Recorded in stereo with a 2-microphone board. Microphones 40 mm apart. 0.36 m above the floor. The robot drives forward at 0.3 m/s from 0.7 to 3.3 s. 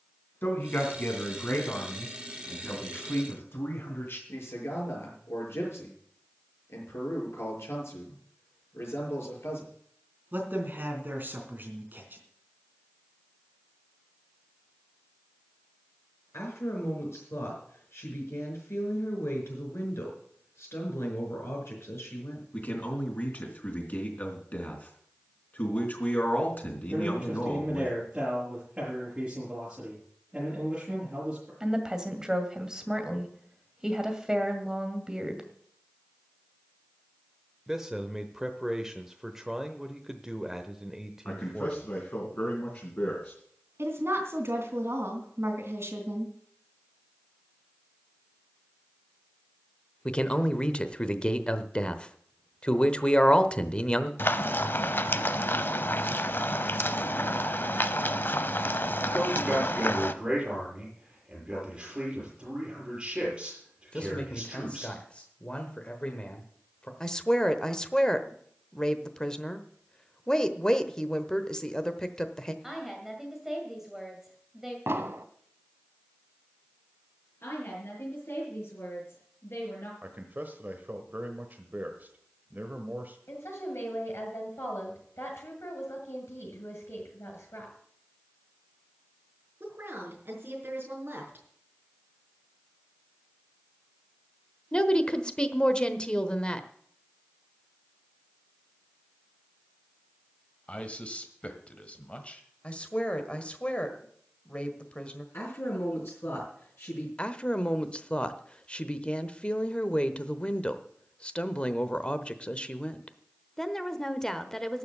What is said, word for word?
So he got together a great army and built a fleet of three hundred ships. The Sagana, or gypsy, in Peru called chansu, resembles a pheasant. Let them have their suppers in the kitchen. After a moment's thought, she began feeling her way to the window, stumbling over objects as she went. We can only reach it through the gate of death, to which we are all tending, young and old. The midair fell with ever-increasing velocity, and the Englishman held his breath. And the peasant drove him smartly. He had a fair, long beard. Bessel made preparations for trying what he could do at it in eighteen forty. I confess that I felt very much embarrassed. It is not so dreadful at all, Margaret had assured them. We can only reach it through the gate of death, to which we are all tending, young... So he got together a great army and built a fleet of three hundred ships to this carry his ten troops. Skyers, one for every man. For I swear it, I swear it, raved the prisoner. Wait, wait, he whimpered as the other picked up the hay. I had nothing to say to these words. They... I had nothing to say to these words. They were not... I confess that I felt very much embarrassed. Never more... In such a melee as then followed, that trooper was lucky indeed who escaped without a scrap. Look round and see if there is one left. Nobody could speak more genteel than that. I suspected as much. I swear it, I swear it, raved the prisoner. After a moment's thought, she be After a moment's thought, she began feeling her way to the window, stumbling over objects as she went. Then there was no doubt that it was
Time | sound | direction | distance
0.4 | a man speaking | 50° left (ahead or behind) | 4 m
4.3 | a man speaking | 75° left (ahead or behind) | 6 m
10.3 | a man speaking | 45° right (ahead or behind) | 3.5 m
16.3 | a woman speaking | 75° left (ahead or behind) | 6 m
22.5 | a man speaking | 40° left (ahead or behind) | 3.5 m
26.9 | a man speaking | 25° right (ahead or behind) | 6.5 m
31.6 | a woman speaking | 15° right (ahead or behind) | 2.0 m
37.7 | a man speaking | 10° right (ahead or behind) | 0.9 m
41.2 | a man speaking | 40° left (ahead or behind) | 3 m
43.8 | a woman speaking | 70° right (ahead or behind) | 3 m
50.0 | a man speaking | 25° left (ahead or behind) | 0.8 m
54.2 | frying | 55° left (ahead or behind) | 0.6 m
59.1 | a man speaking | 25° right (ahead or behind) | 7 m
63.9 | a man speaking | 25° left (ahead or behind) | 1.3 m
67.0 | a woman speaking | 15° left (ahead or behind) | 1.0 m
72.6 | a woman speaking | 10° right (ahead or behind) | 2 m
74.9 | an explosion | 75° right (ahead or behind) | 1.0 m
77.4 | a woman speaking | 70° left (ahead or behind) | 4.5 m
80.0 | a man speaking | 45° right (ahead or behind) | 1.2 m
83.3 | a woman speaking | 75° left (ahead or behind) | 7 m
89.6 | a woman speaking | 55° right (ahead or behind) | 5 m
94.7 | a woman speaking | 20° left (ahead or behind) | 1.0 m
100.7 | a man speaking | 30° left (ahead or behind) | 1.4 m
102.6 | a woman speaking | 25° left (ahead or behind) | 1.7 m
105.3 | a woman speaking | 60° left (ahead or behind) | 5 m
107.2 | a woman speaking | 25° left (ahead or behind) | 0.8 m
113.6 | a woman speaking | 10° left (ahead or behind) | 1.0 m